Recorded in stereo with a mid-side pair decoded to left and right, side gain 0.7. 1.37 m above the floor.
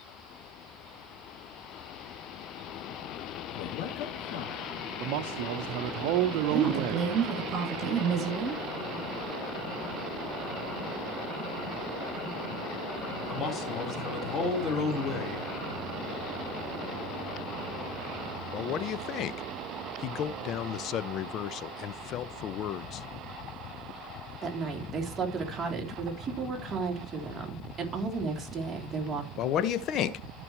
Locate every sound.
3.5 s a man speaking: 55° left, 3.5 m
5.0 s a man speaking: 70° right, 0.9 m
6.5 s a woman speaking: 45° right, 8.5 m
13.3 s a man speaking: 35° left, 4 m
18.5 s a man speaking: 50° left, 0.7 m
24.4 s a woman speaking: 25° right, 3 m
29.4 s a man speaking: 50° left, 1.3 m